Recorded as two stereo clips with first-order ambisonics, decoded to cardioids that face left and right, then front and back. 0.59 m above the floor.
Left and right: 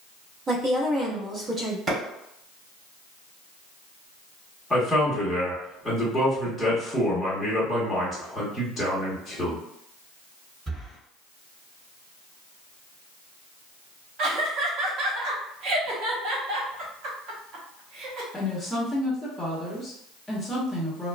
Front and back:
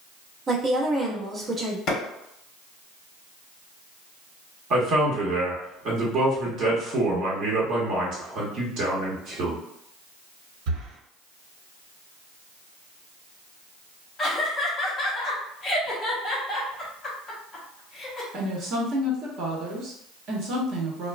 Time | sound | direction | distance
0.5 | a woman speaking | 130° right | 1.0 m
1.9 | a clap | 30° right | 1.2 m
4.7 | a man speaking | straight behind | 1.0 m
10.7 | breathing | 165° right | 1.3 m
14.2 | laughter | 65° right | 1.0 m
18.3 | a woman speaking | 170° left | 0.9 m